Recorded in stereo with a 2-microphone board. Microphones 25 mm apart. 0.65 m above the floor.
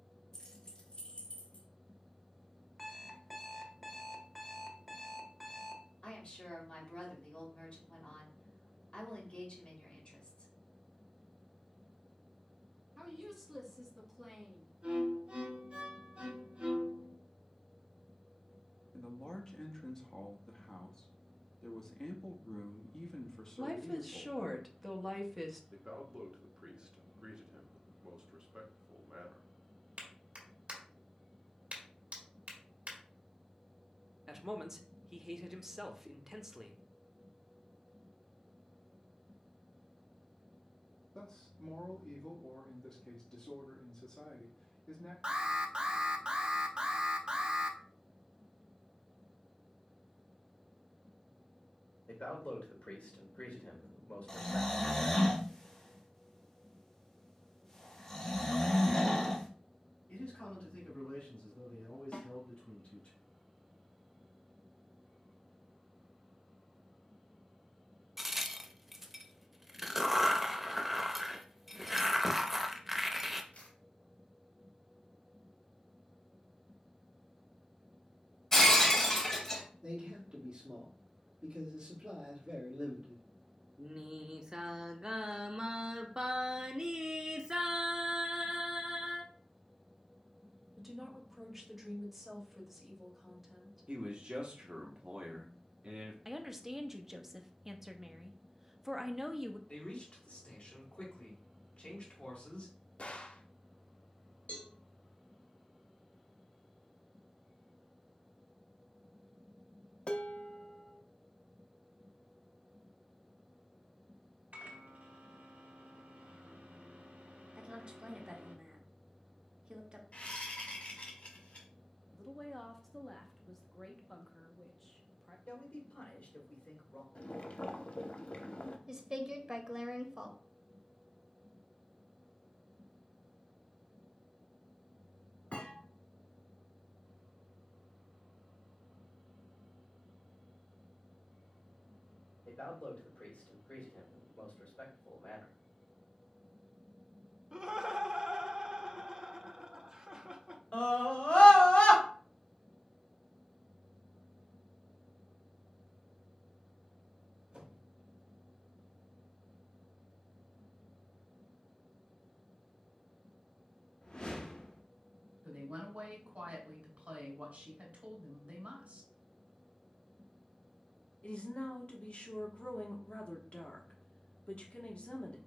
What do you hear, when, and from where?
0.3 s keys jangling: 25° left (ahead or behind), 1.1 m; by 1.7 s 60° left (ahead or behind), 1.3 m
2.8 s an alarm clock: 5° left (ahead or behind), 0.9 m
6.0 s a woman speaking: 55° left (ahead or behind), 2.0 m
13.0 s a woman speaking: centre (ahead or behind), 1.2 m
14.8 s a violin: 45° right (ahead or behind), 1.6 m
18.9 s a man speaking: 25° left (ahead or behind), 0.9 m
23.6 s a woman speaking: 5° left (ahead or behind), 0.7 m
25.7 s a man speaking: 30° right (ahead or behind), 0.8 m
30.0 s a clap: 60° right (ahead or behind), 1.7 m
34.3 s a man speaking: 15° right (ahead or behind), 0.6 m
41.1 s a man speaking: 30° left (ahead or behind), 1.1 m
45.2 s an alarm: 35° right (ahead or behind), 0.6 m
52.1 s a man speaking: 70° left (ahead or behind), 2 m
54.3 s snoring: 25° left (ahead or behind), 1.1 m
60.1 s a man speaking: 55° left (ahead or behind), 1.8 m
62.1 s a snare drum: 70° left (ahead or behind), 3 m
68.2 s a crack: 10° right (ahead or behind), 0.5 m
73.5 s a camera shutter: 70° left (ahead or behind), 2.5 m
78.5 s breaking glass: 20° left (ahead or behind), 1.1 m
79.8 s a man speaking: 35° right (ahead or behind), 1.4 m
83.8 s singing: 25° right (ahead or behind), 0.6 m
90.8 s a woman speaking: centre (ahead or behind), 1.2 m
93.9 s a man speaking: 40° right (ahead or behind), 0.8 m
96.2 s a woman speaking: 10° right (ahead or behind), 0.6 m
99.7 s a man speaking: 60° left (ahead or behind), 2 m
103.0 s a gunshot: 50° left (ahead or behind), 0.5 m
104.5 s a cowbell: 70° left (ahead or behind), 1.9 m
110.1 s dishes clattering: 45° left (ahead or behind), 0.5 m
114.5 s a microwave: 70° right (ahead or behind), 0.9 m
117.5 s a woman speaking: 35° right (ahead or behind), 1.1 m
120.1 s a whoosh: 65° left (ahead or behind), 1.7 m
122.1 s a woman speaking: 10° left (ahead or behind), 0.5 m
125.5 s a man speaking: 70° left (ahead or behind), 1.5 m
127.2 s boiling: 45° left (ahead or behind), 0.6 m
128.9 s a woman speaking: 25° right (ahead or behind), 0.7 m
135.5 s a thud: 75° left (ahead or behind), 1.7 m
142.4 s a man speaking: 65° left (ahead or behind), 2.5 m
147.5 s laughter: 25° right (ahead or behind), 0.5 m
150.7 s a scream: 65° left (ahead or behind), 3 m
157.5 s a whoosh: 35° right (ahead or behind), 1.8 m
164.0 s a whoosh: 45° left (ahead or behind), 0.9 m
165.4 s a woman speaking: 70° right (ahead or behind), 1.7 m
171.2 s a woman speaking: 60° left (ahead or behind), 0.9 m